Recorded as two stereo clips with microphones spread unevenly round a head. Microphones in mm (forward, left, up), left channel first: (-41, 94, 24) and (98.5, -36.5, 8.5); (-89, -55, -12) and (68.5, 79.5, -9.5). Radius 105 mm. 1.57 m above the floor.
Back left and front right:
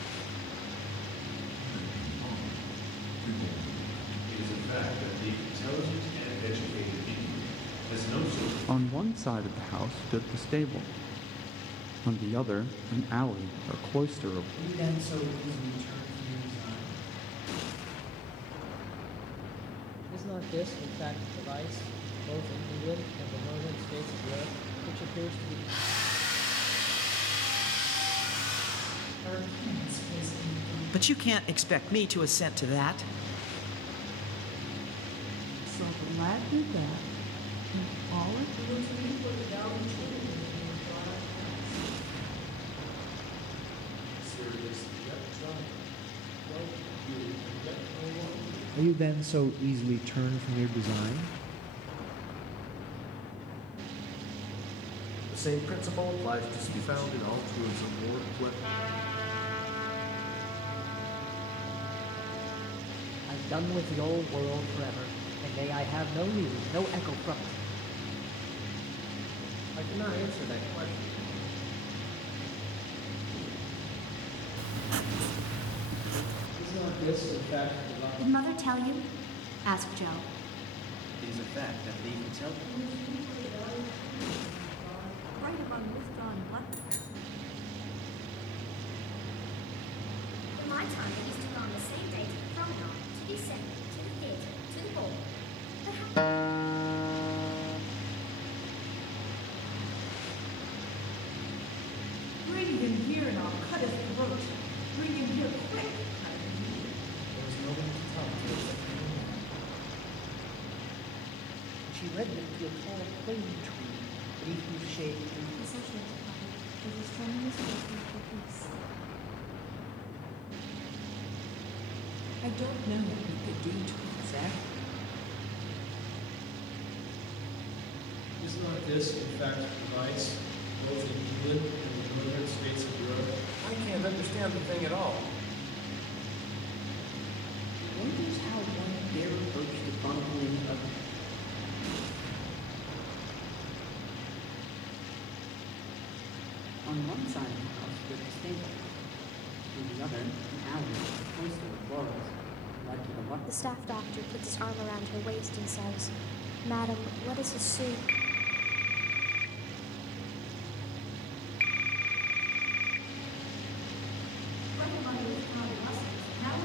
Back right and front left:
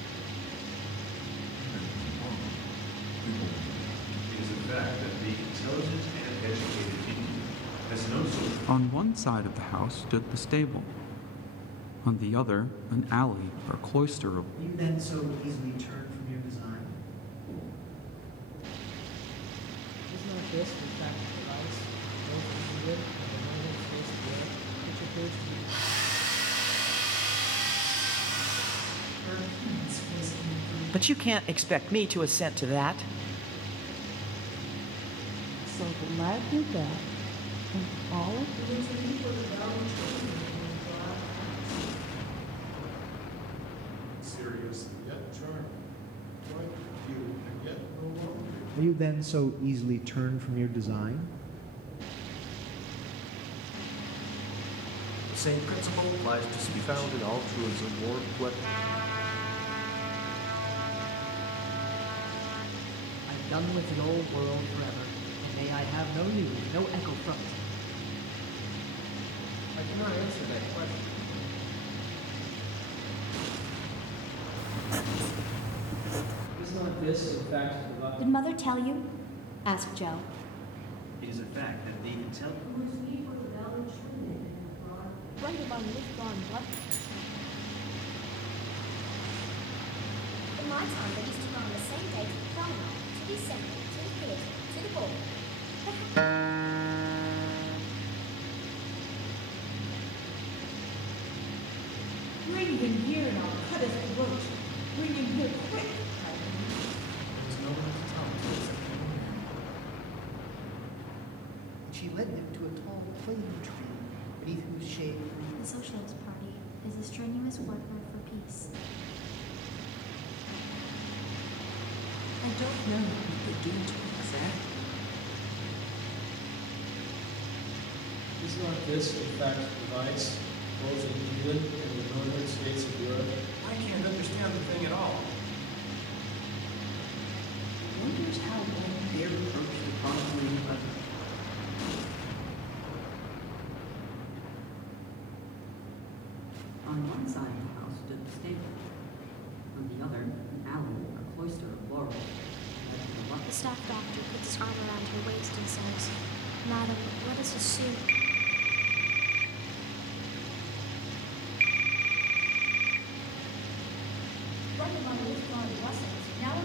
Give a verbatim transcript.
On one side of the house stood the stable. On the other, an alley or cloister of we then so easily turn from your design. Isn't our this in fact the device, both in the wood and the northern space of the earth, which appears to be earth and space? But you can't expect me to assent to that. So the light did that. All of the people the down serious, yet trying. Like you, and yet no longer. Will you then so easily turn from your design? The same principle lies to be found in altruism or collective. I've done with the old world forever, and may I have no news, no echo from it. I cannot answer that question. Is not this a fact of Did Mother tell you? Asked Joe. It is a fact that they can tell you. In my time, they used to go on the same day to the promenade, to the assembly, to the theatre, to the ball. Bring him here and I'll cut his throat. Bring him here quick, cried Louise. There was no one to talk to except the woman. She led him to a tall plane tree beneath whose shade he was sheltered with his tremulous whisper for peace. I don't know what the deed exactly. Is not this, in fact, device, both in England and the northern states of Europe? I can't understand the thing at all. Wonders how one dare approach the following of On one side of the house stood the stable. On the other, an alley, a cloister of laurels. The staff doctor puts his arm around her waist and says, Madam, let us assume.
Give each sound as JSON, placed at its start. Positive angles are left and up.
{"t": 1.6, "sound": "a man speaking", "azimuth_deg": 140, "distance_m": 2.5}
{"t": 4.3, "sound": "a man speaking", "azimuth_deg": 80, "distance_m": 5.0}
{"t": 8.7, "sound": "a man speaking", "azimuth_deg": -130, "distance_m": 0.6}
{"t": 14.6, "sound": "a man speaking", "azimuth_deg": 75, "distance_m": 7.5}
{"t": 20.1, "sound": "a man speaking", "azimuth_deg": 55, "distance_m": 0.9}
{"t": 25.7, "sound": "a drill", "azimuth_deg": 95, "distance_m": 7.5}
{"t": 29.2, "sound": "a woman speaking", "azimuth_deg": 70, "distance_m": 8.0}
{"t": 30.9, "sound": "a man speaking", "azimuth_deg": 125, "distance_m": 0.6}
{"t": 35.7, "sound": "a woman speaking", "azimuth_deg": -35, "distance_m": 0.7}
{"t": 38.6, "sound": "a woman speaking", "azimuth_deg": 90, "distance_m": 7.0}
{"t": 44.2, "sound": "a man speaking", "azimuth_deg": 75, "distance_m": 6.0}
{"t": 48.8, "sound": "a man speaking", "azimuth_deg": -5, "distance_m": 0.5}
{"t": 55.3, "sound": "a man speaking", "azimuth_deg": -145, "distance_m": 1.9}
{"t": 56.7, "sound": "a man speaking", "azimuth_deg": 125, "distance_m": 1.3}
{"t": 58.6, "sound": "a trumpet", "azimuth_deg": 90, "distance_m": 6.5}
{"t": 63.3, "sound": "a man speaking", "azimuth_deg": 35, "distance_m": 1.1}
{"t": 69.8, "sound": "a man speaking", "azimuth_deg": -135, "distance_m": 3.0}
{"t": 74.6, "sound": "writing", "azimuth_deg": -35, "distance_m": 0.6}
{"t": 76.6, "sound": "a man speaking", "azimuth_deg": 85, "distance_m": 3.0}
{"t": 78.2, "sound": "a woman speaking", "azimuth_deg": -75, "distance_m": 1.3}
{"t": 81.2, "sound": "a man speaking", "azimuth_deg": 45, "distance_m": 3.5}
{"t": 82.6, "sound": "a woman speaking", "azimuth_deg": 55, "distance_m": 7.5}
{"t": 85.4, "sound": "a woman speaking", "azimuth_deg": -35, "distance_m": 1.4}
{"t": 86.7, "sound": "a bicycle bell", "azimuth_deg": 50, "distance_m": 2.0}
{"t": 90.6, "sound": "a man speaking", "azimuth_deg": 110, "distance_m": 2.5}
{"t": 96.2, "sound": "a guitar", "azimuth_deg": 75, "distance_m": 1.3}
{"t": 102.5, "sound": "a woman speaking", "azimuth_deg": 160, "distance_m": 3.0}
{"t": 107.3, "sound": "a man speaking", "azimuth_deg": -160, "distance_m": 4.0}
{"t": 111.9, "sound": "a man speaking", "azimuth_deg": 40, "distance_m": 2.5}
{"t": 115.6, "sound": "a woman speaking", "azimuth_deg": -150, "distance_m": 1.8}
{"t": 122.4, "sound": "a woman speaking", "azimuth_deg": -100, "distance_m": 1.9}
{"t": 128.4, "sound": "a man speaking", "azimuth_deg": 115, "distance_m": 4.5}
{"t": 133.6, "sound": "a man speaking", "azimuth_deg": 35, "distance_m": 3.5}
{"t": 137.8, "sound": "a woman speaking", "azimuth_deg": -170, "distance_m": 4.5}
{"t": 146.8, "sound": "a man speaking", "azimuth_deg": 45, "distance_m": 3.5}
{"t": 153.5, "sound": "a woman speaking", "azimuth_deg": 60, "distance_m": 0.8}
{"t": 158.1, "sound": "a phone ringing", "azimuth_deg": 65, "distance_m": 0.7}
{"t": 164.8, "sound": "a woman speaking", "azimuth_deg": 165, "distance_m": 4.0}